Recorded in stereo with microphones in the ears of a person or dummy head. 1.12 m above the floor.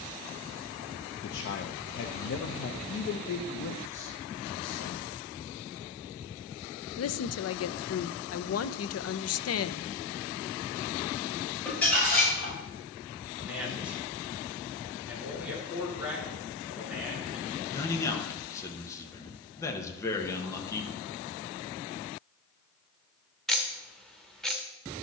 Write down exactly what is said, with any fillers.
The child had never had even a glimpse of sun. Listen till I get through. I want you to understand. Man, and only a poor fragment of a man. Dining out, said Missus Bennet. That is very unlucky.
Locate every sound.
1.2 s a man speaking: 65° left (ahead or behind), 0.6 m
7.0 s a woman speaking: 75° left (ahead or behind), 0.5 m
11.7 s crumpling: 10° left (ahead or behind), 5.5 m
13.4 s a man speaking: 5° right (ahead or behind), 3.5 m
17.7 s a man speaking: 20° left (ahead or behind), 1.4 m
23.5 s ticking: 5° right (ahead or behind), 0.8 m